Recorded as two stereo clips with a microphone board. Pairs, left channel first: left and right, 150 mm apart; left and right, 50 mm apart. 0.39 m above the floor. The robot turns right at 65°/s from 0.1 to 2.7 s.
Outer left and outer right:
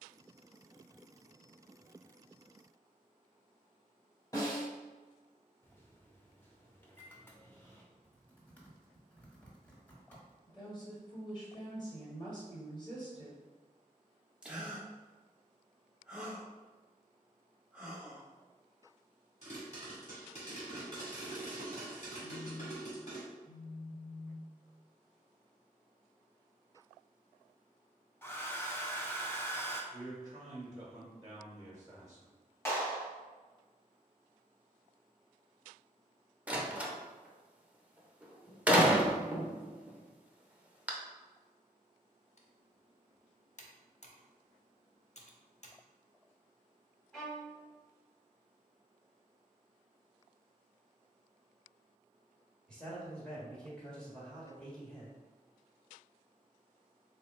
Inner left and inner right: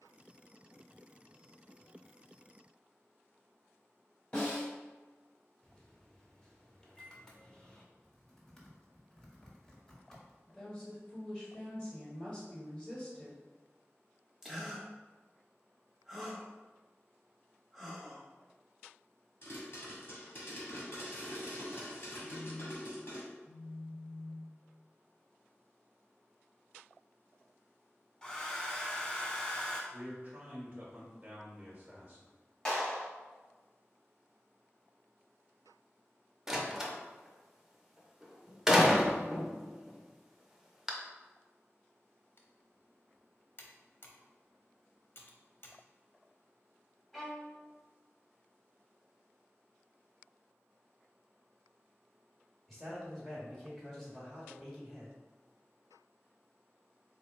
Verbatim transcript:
That was a foolish fancy and must be resisted. We are trying to hunt down the assassin. He sat up in his bed and became conscious of a hot and aching head.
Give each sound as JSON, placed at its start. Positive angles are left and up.
{"t": 4.3, "sound": "a snare drum", "side_deg": 20, "distance_m": 1.7}
{"t": 5.6, "sound": "a microwave", "side_deg": 15, "distance_m": 0.6}
{"t": 7.9, "sound": "typing on a keyboard", "side_deg": 10, "distance_m": 1.2}
{"t": 10.5, "sound": "a woman speaking", "side_deg": 10, "distance_m": 1.3}
{"t": 14.4, "sound": "a gasp", "side_deg": -5, "distance_m": 0.8}
{"t": 19.4, "sound": "a pop", "side_deg": 50, "distance_m": 1.8}
{"t": 22.2, "sound": "a phone buzzing", "side_deg": 50, "distance_m": 0.9}
{"t": 28.2, "sound": "a hair dryer", "side_deg": 15, "distance_m": 0.7}
{"t": 29.9, "sound": "a man speaking", "side_deg": -25, "distance_m": 1.2}
{"t": 32.6, "sound": "a clap", "side_deg": 15, "distance_m": 1.6}
{"t": 36.5, "sound": "a door slam", "side_deg": -10, "distance_m": 0.6}
{"t": 42.4, "sound": "typing on a keyboard", "side_deg": 50, "distance_m": 0.6}
{"t": 47.1, "sound": "a violin", "side_deg": 5, "distance_m": 1.3}
{"t": 52.7, "sound": "a man speaking", "side_deg": 5, "distance_m": 1.5}